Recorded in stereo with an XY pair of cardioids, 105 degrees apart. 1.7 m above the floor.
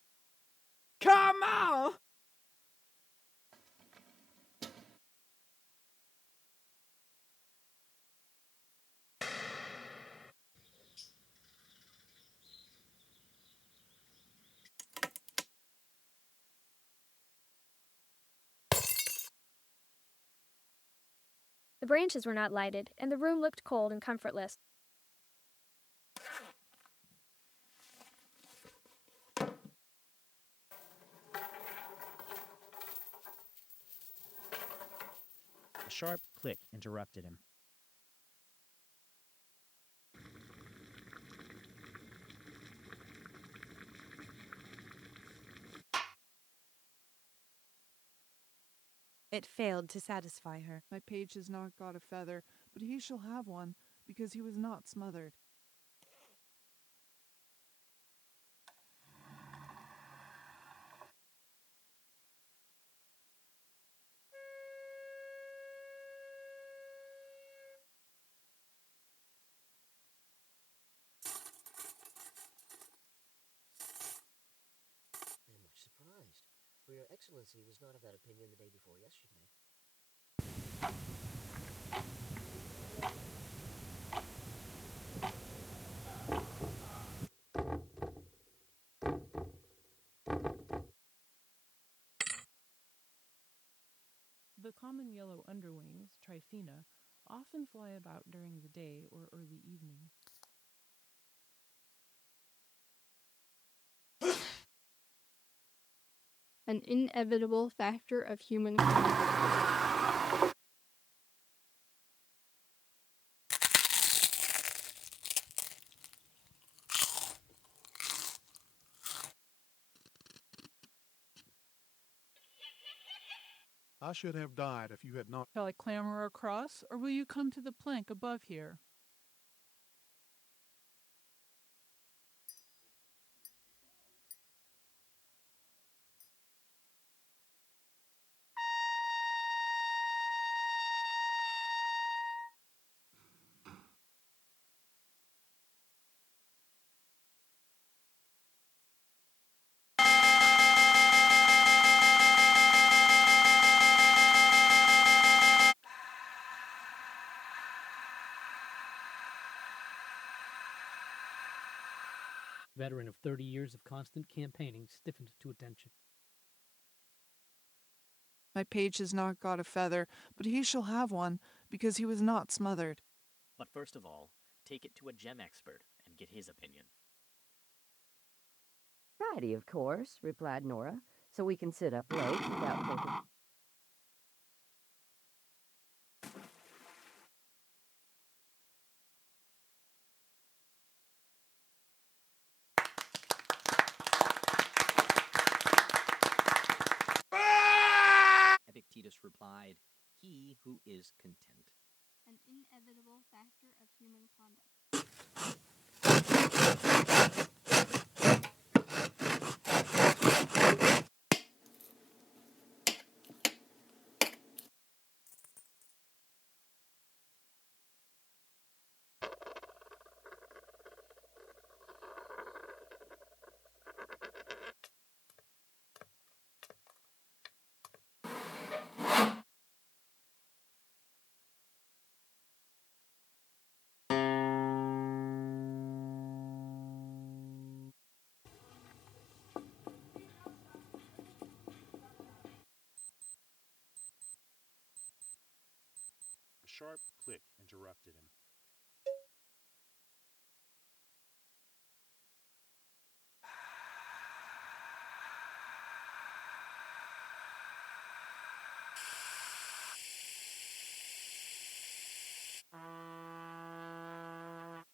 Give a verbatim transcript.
Come on! The branches were not lighted, and the room looked cold and comfortless. A sharp click interrupted him. It failed to satisfy her. My page has not got a feather, but he shall have one, because he was not smothered. I am much surprised, for your excellency was not of that opinion the day before yesterday. The common yellow underwings, Tryphena, often fly about during the day or early evening. An inevitable factor of human conduct. I should have died if you had not. Shall I clamber across, or will you come to the plank above here? Veteran of thirty years of constant campaigning, stiffened to attention. My page has not got a feather, but he shall have one, because he was not smothered. But first of all, take it to a gem expert and get his opinion. Friday, of course, replied Nora, so we can sit up late without thinking. Epictetus replied, "He who is content." An inevitable factor of human conduct. A sharp click interrupted him.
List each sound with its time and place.
1.0 s a shout: 15° left
3.5 s keys jangling: 50° right
9.2 s an explosion: 20° left
10.6 s a bird: 30° left
14.8 s crushing: 15° right
18.7 s breaking glass: 10° left
21.8 s a woman speaking: 10° left
26.2 s a zipper: 25° left
30.7 s a rattle: 60° left
35.9 s a man speaking: 10° left
40.1 s boiling: 5° right
45.9 s a gunshot: 40° right
49.3 s a woman speaking: 70° right
50.9 s a woman speaking: 60° right
56.0 s a zipper: 5° right
58.7 s a sliding door: 30° right
64.3 s a flute: 15° left
71.2 s cutlery clinking: 50° right
75.5 s a man speaking: 65° right
80.4 s ticking: 15° right
86.3 s knocking: 5° right
92.2 s a thud: 25° right
94.6 s a woman speaking: 40° right
100.2 s a pop: 45° left
104.2 s a sneeze: 35° left
106.7 s a woman speaking: 25° left
108.8 s a sliding door: 40° right
113.5 s chewing: 55° left
120.0 s tape being pulled: 15° left
122.4 s laughter: 15° left
124.0 s a man speaking: 70° left
125.5 s a woman speaking: 30° right
132.5 s a clink: 55° left
138.6 s a trumpet: 10° left
143.1 s a drawer: 65° right
150.0 s an alarm: 25° left
155.8 s breathing: 50° left
162.8 s a man speaking: 40° left
168.6 s a woman speaking: 5° right
173.6 s a man speaking: 15° left
179.2 s a woman speaking: 50° right
182.1 s an explosion: 5° right
186.2 s a splash: 40° left
192.8 s a clap: 30° right
197.3 s a scream: 20° left
198.7 s a man speaking: 40° right
202.3 s a woman speaking: 40° left
204.9 s sawing: 10° right
211.3 s chopping: 10° left
215.3 s a dropped coin: 30° left
219.2 s a dropped coin: straight ahead
224.8 s chopping: 65° left
228.2 s sawing: 5° left
234.1 s a guitar: 65° left
238.4 s knocking: 65° left
243.0 s an alarm clock: 55° right
246.6 s a man speaking: 15° right
249.1 s a cowbell: 50° right
253.4 s breathing: 50° left
259.0 s frying: 50° left
262.7 s a trumpet: 20° right